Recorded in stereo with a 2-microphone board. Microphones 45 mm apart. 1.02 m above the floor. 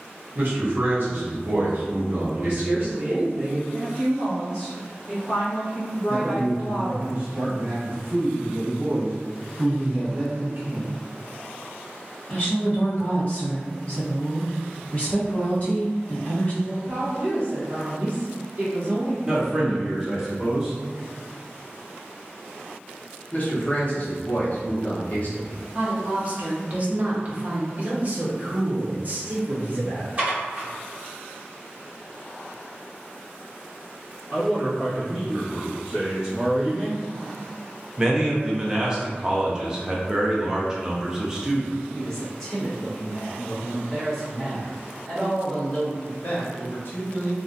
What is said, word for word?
Mister Francis' voice moved on. Excuse me. In a few moments, a fine-looking, bright-eyed flower will start back the food for the boys whom we have left in camp. I shall adore God, sir, said the Lord. Respect royalty and ever to know. How do, said Darlis. It was only... Not a friend of yours, I suppose. Mister Francis' voice moved on hastily. Father Oscar does not define. He's always so cool and stiff when he's about. I wonder if I could meet your group, say, tomorrow evening? Many of the monastic colleges had very large numbers of students. He was a timid-looking man with an embarrassing manner, and all the note. In fact, over two million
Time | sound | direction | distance
0.3 | a man speaking | 45° right (ahead or behind) | 1.0 m
2.4 | a woman speaking | 35° right (ahead or behind) | 0.9 m
3.7 | a woman speaking | 15° right (ahead or behind) | 1.0 m
6.1 | a man speaking | 35° right (ahead or behind) | 0.9 m
12.3 | a woman speaking | 30° left (ahead or behind) | 1.2 m
16.6 | a woman speaking | 50° right (ahead or behind) | 1.4 m
19.2 | a man speaking | 15° right (ahead or behind) | 1.0 m
23.3 | a man speaking | 40° left (ahead or behind) | 0.8 m
25.8 | a woman speaking | 35° right (ahead or behind) | 0.6 m
27.8 | a man speaking | 35° right (ahead or behind) | 0.8 m
30.2 | dishes clattering | 35° right (ahead or behind) | 1.3 m
34.3 | a man speaking | 15° right (ahead or behind) | 1.0 m
38.0 | a man speaking | 15° right (ahead or behind) | 0.6 m
41.9 | a man speaking | 10° left (ahead or behind) | 1.1 m
46.0 | a man speaking | 60° left (ahead or behind) | 0.7 m